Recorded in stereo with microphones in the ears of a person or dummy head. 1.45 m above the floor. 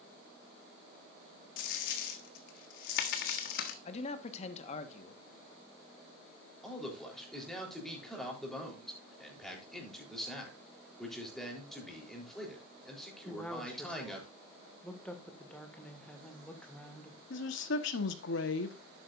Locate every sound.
1.6 s a dropped coin: 55° left (ahead or behind), 1.4 m
3.9 s a man speaking: 40° left (ahead or behind), 1.4 m
6.6 s a man speaking: 5° left (ahead or behind), 3.5 m
13.2 s a woman speaking: 5° left (ahead or behind), 1.9 m
17.3 s a woman speaking: 70° left (ahead or behind), 1.2 m